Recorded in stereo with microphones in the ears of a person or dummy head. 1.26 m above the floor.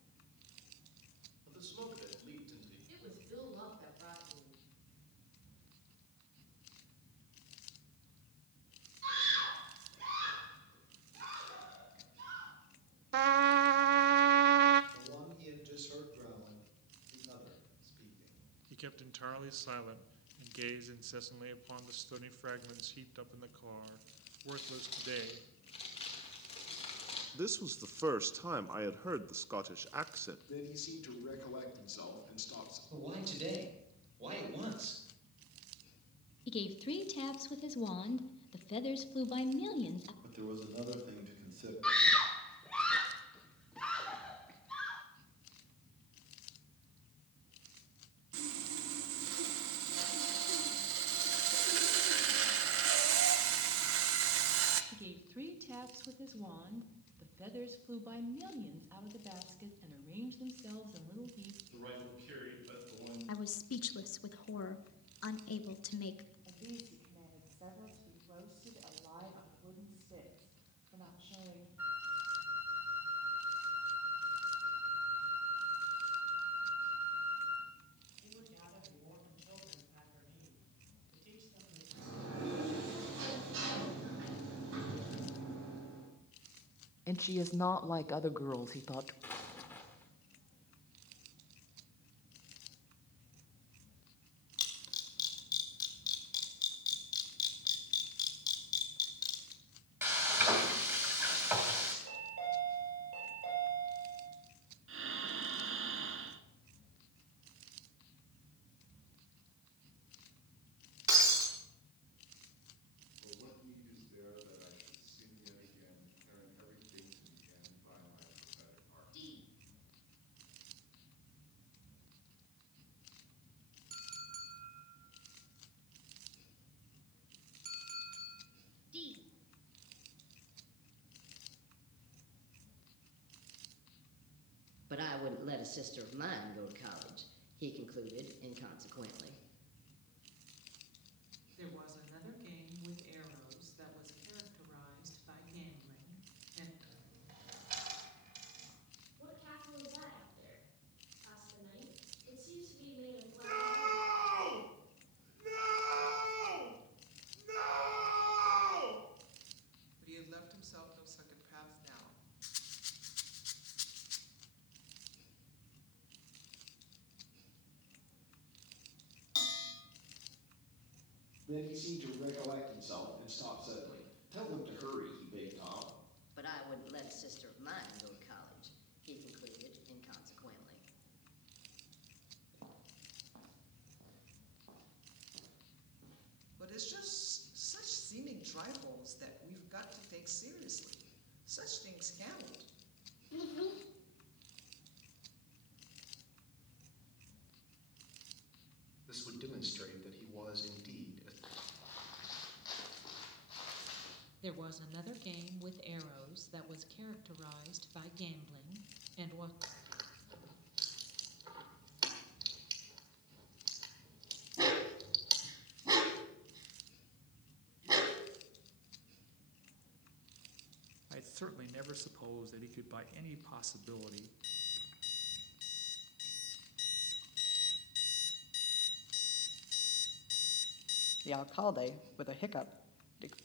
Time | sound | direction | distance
1.5 | a man speaking | 85° right | 4.5 m
2.9 | a woman speaking | 80° right | 7 m
9.0 | a scream | 65° right (ahead or behind) | 4 m
13.1 | a trumpet | 55° right (ahead or behind) | 0.6 m
14.9 | a man speaking | 60° right (ahead or behind) | 5 m
18.7 | a man speaking | 65° right (ahead or behind) | 0.8 m
24.5 | crumpling | 30° left (ahead or behind) | 2 m
27.3 | a man speaking | 15° right (ahead or behind) | 0.6 m
30.5 | a man speaking | 85° left | 3 m
32.9 | a man speaking | 35° right (ahead or behind) | 4.5 m
36.5 | a woman speaking | 30° left (ahead or behind) | 1.2 m
40.2 | a man speaking | 45° right (ahead or behind) | 2.5 m
41.8 | a scream | 5° left (ahead or behind) | 0.8 m
48.3 | sawing | 70° right (ahead or behind) | 1.1 m
54.9 | a woman speaking | 15° right (ahead or behind) | 1.8 m
61.7 | a man speaking | 70° right (ahead or behind) | 8.5 m
63.3 | a woman speaking | 70° left (ahead or behind) | 1.1 m
66.5 | a woman speaking | 30° right (ahead or behind) | 2 m
71.8 | a flute | 10° right (ahead or behind) | 2 m
78.2 | a man speaking | 45° right (ahead or behind) | 8 m
81.9 | a sliding door | 75° right (ahead or behind) | 8.5 m
87.1 | a woman speaking | 15° left (ahead or behind) | 0.6 m
89.2 | an explosion | 10° left (ahead or behind) | 1.6 m
94.6 | a camera shutter | 20° left (ahead or behind) | 1.9 m
100.0 | frying | 15° right (ahead or behind) | 2.5 m
102.0 | a chime | 80° right | 6 m
104.9 | breathing | 55° right (ahead or behind) | 1.0 m
111.1 | breaking glass | 20° right (ahead or behind) | 3.5 m
113.2 | a man speaking | 70° right (ahead or behind) | 9 m
119.1 | a woman speaking | 70° left (ahead or behind) | 4.5 m
123.9 | a clink | 50° right (ahead or behind) | 2.0 m
128.9 | a woman speaking | 10° right (ahead or behind) | 1.7 m
134.9 | a woman speaking | 45° right (ahead or behind) | 1.1 m
141.6 | a woman speaking | 70° right (ahead or behind) | 3.5 m
146.8 | a dropped coin | 50° right (ahead or behind) | 3 m
149.2 | a woman speaking | 80° right | 5 m
153.4 | a scream | 60° right (ahead or behind) | 1.6 m
160.0 | a woman speaking | 75° right (ahead or behind) | 2.5 m
162.4 | a rattle | 65° left (ahead or behind) | 1.0 m
169.3 | a bell | 20° left (ahead or behind) | 3.5 m
171.5 | a man speaking | 40° right (ahead or behind) | 3.5 m
176.4 | a woman speaking | 65° left (ahead or behind) | 2.5 m
182.5 | footsteps | 60° right (ahead or behind) | 2.5 m
186.6 | a woman speaking | 70° right (ahead or behind) | 2.5 m
193.3 | a child speaking | 80° left | 1.8 m
199.1 | a man speaking | centre (ahead or behind) | 3.5 m
201.4 | footsteps | 5° left (ahead or behind) | 2.5 m
204.4 | a woman speaking | 30° right (ahead or behind) | 1.1 m
209.6 | crushing | 25° right (ahead or behind) | 1.7 m
214.6 | a dog barking | 20° right (ahead or behind) | 2.5 m
221.1 | a man speaking | 70° right (ahead or behind) | 0.9 m
224.4 | an alarm clock | 70° left (ahead or behind) | 1.7 m
231.2 | a man speaking | 30° left (ahead or behind) | 0.6 m